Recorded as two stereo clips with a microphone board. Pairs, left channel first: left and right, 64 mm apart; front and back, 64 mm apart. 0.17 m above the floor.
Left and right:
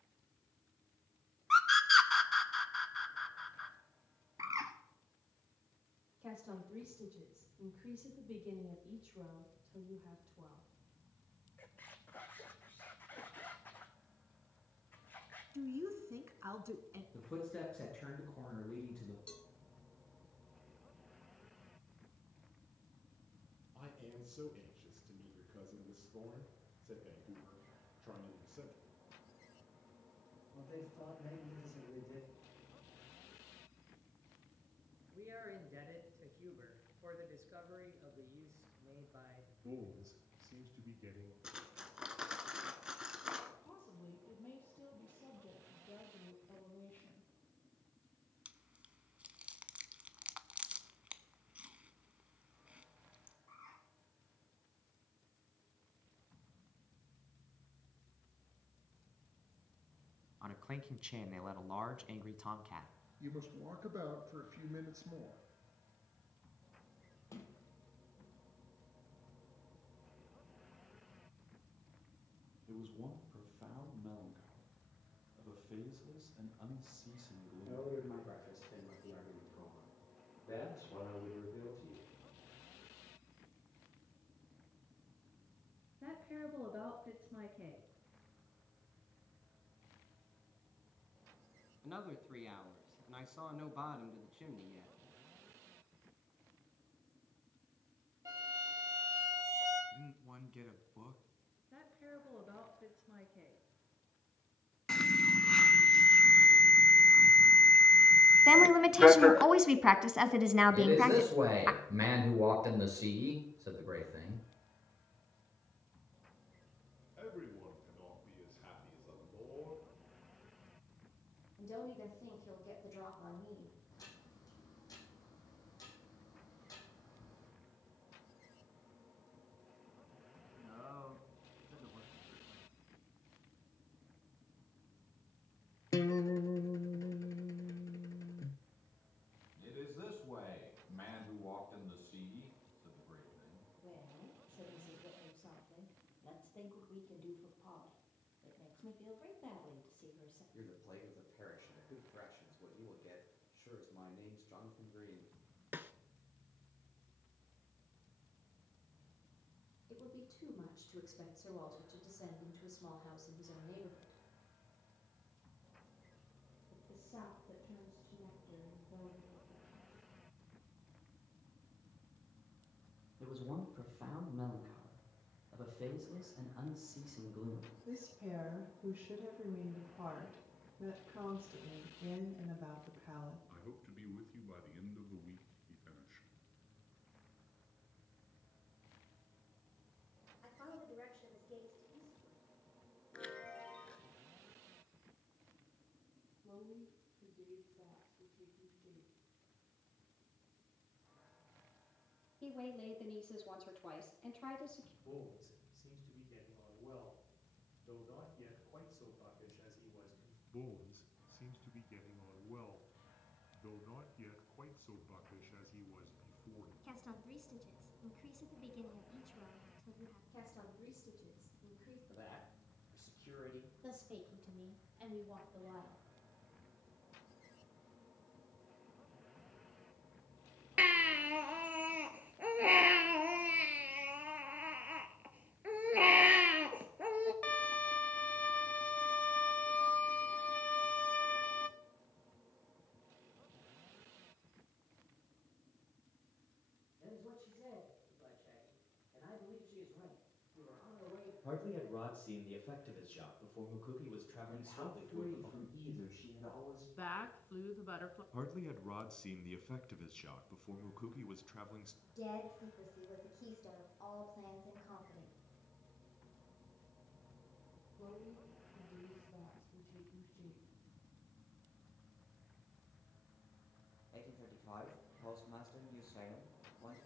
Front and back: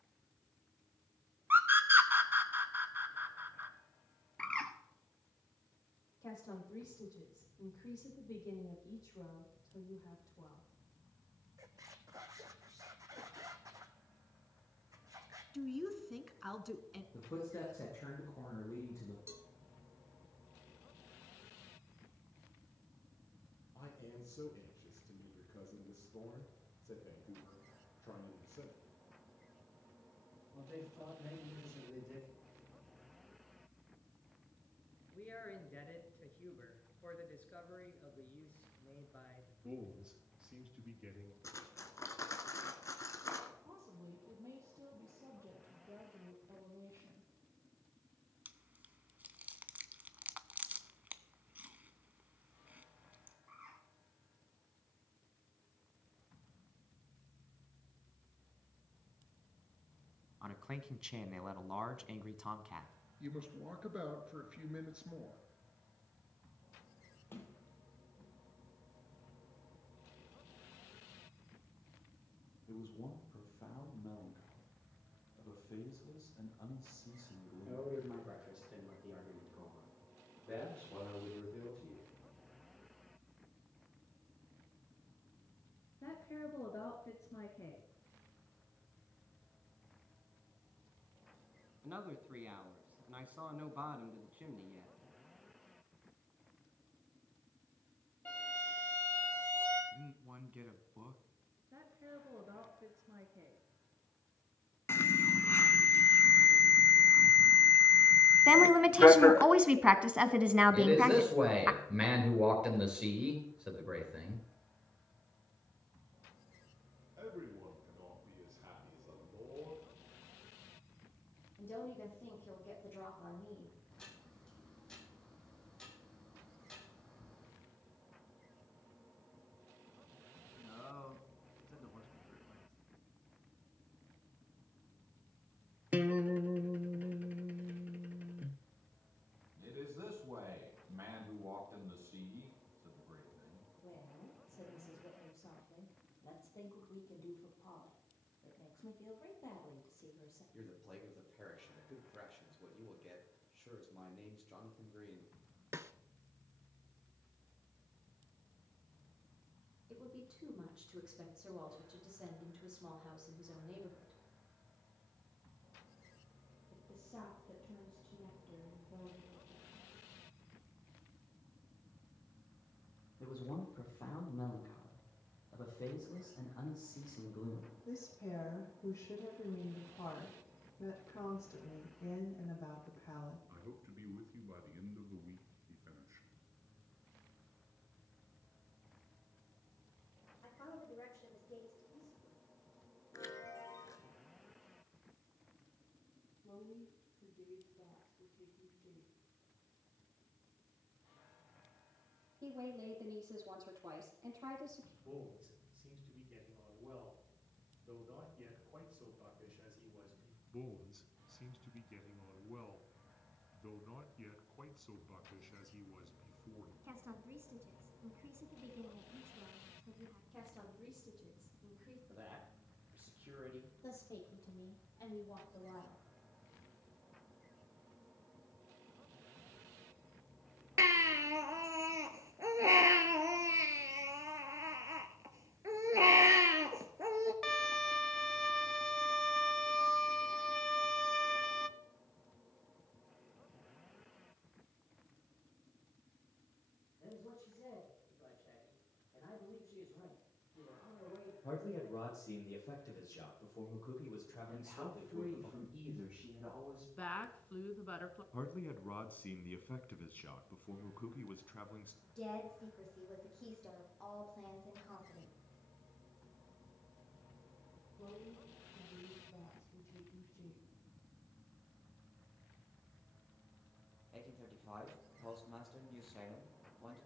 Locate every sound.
1.5 s a scream: 175° left, 1.1 m
4.4 s a bird: 75° right, 1.4 m
6.2 s a woman speaking: 20° right, 5.5 m
11.6 s a squeak: 150° left, 1.1 m
15.5 s a woman speaking: 95° right, 1.5 m
17.1 s a man speaking: 20° left, 3 m
19.3 s a cowbell: 155° left, 1.5 m
23.8 s a man speaking: 10° right, 5.5 m
30.5 s a man speaking: 80° left, 9.5 m
35.1 s a man speaking: 60° right, 2.5 m
39.6 s a man speaking: 110° right, 3 m
41.4 s cutlery clinking: 15° right, 1.3 m
43.6 s a woman speaking: 145° left, 4 m
48.5 s chewing: 145° right, 0.5 m
53.5 s a bird: 100° left, 10 m
60.4 s a man speaking: 130° right, 1.0 m
63.2 s a man speaking: 110° right, 2.5 m
67.3 s a sliding door: 50° left, 1.4 m
72.7 s a man speaking: 15° right, 5 m
77.7 s a man speaking: 105° left, 7.5 m
80.5 s a man speaking: 75° left, 8 m
86.0 s a woman speaking: 30° right, 2 m
91.8 s a man speaking: 160° right, 1.2 m
98.2 s a violin: 60° right, 3 m
99.9 s a man speaking: 160° right, 1.2 m
101.7 s a woman speaking: 165° right, 2.5 m
104.9 s an alarm: 15° left, 0.9 m
108.5 s a woman speaking: 150° right, 1.0 m
110.7 s a man speaking: 110° right, 3 m
117.2 s a man speaking: 155° left, 3.5 m
121.6 s a woman speaking: 55° left, 8 m
123.9 s ticking: 75° left, 3 m
130.6 s a man speaking: 65° right, 1.4 m
135.9 s a guitar: 115° left, 0.6 m
139.6 s a man speaking: 140° left, 6.5 m
143.8 s a woman speaking: 25° left, 4.5 m
150.5 s a man speaking: 85° left, 5.5 m
155.7 s a snare drum: 145° right, 0.5 m
159.9 s a woman speaking: 105° left, 7.5 m
166.7 s a woman speaking: 70° left, 4.5 m
173.2 s a man speaking: 10° right, 5 m
177.8 s a woman speaking: 25° right, 6.5 m
183.5 s a man speaking: 175° left, 2.5 m
190.4 s a woman speaking: 15° left, 8.5 m
193.1 s a chime: 20° left, 0.9 m
196.4 s a woman speaking: 15° left, 5.5 m
202.4 s a woman speaking: 165° left, 5 m
205.0 s a man speaking: 105° left, 8 m
210.5 s a man speaking: 80° left, 1.3 m
216.8 s a woman speaking: 175° left, 1.7 m
220.3 s a woman speaking: 90° left, 6.5 m
222.1 s a man speaking: 115° left, 5 m
223.8 s a woman speaking: 20° right, 6 m
230.8 s a baby crying: 155° right, 1.2 m
237.4 s a violin: 70° left, 0.7 m
247.0 s a man speaking: 35° left, 9 m
251.4 s a man speaking: 25° left, 6.5 m
254.5 s a man speaking: 100° left, 9.5 m
257.0 s a woman speaking: 50° left, 1.3 m
258.3 s a man speaking: 25° left, 1.1 m
262.0 s a woman speaking: 75° left, 6 m
268.0 s a woman speaking: 40° left, 7 m
274.1 s a man speaking: 90° left, 4.5 m